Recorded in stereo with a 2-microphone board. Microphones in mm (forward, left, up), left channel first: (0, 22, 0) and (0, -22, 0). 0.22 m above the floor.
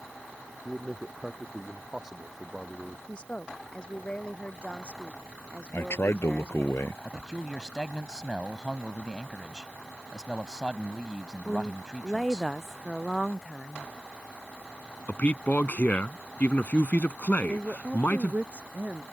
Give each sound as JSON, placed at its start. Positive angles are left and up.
{"t": 0.7, "sound": "a man speaking", "side_deg": -10}
{"t": 3.1, "sound": "a woman speaking", "side_deg": 25}
{"t": 5.7, "sound": "a man speaking", "side_deg": 65}
{"t": 7.0, "sound": "a man speaking", "side_deg": -15}
{"t": 11.4, "sound": "a woman speaking", "side_deg": -5}
{"t": 15.1, "sound": "a man speaking", "side_deg": 40}
{"t": 17.5, "sound": "a woman speaking", "side_deg": -40}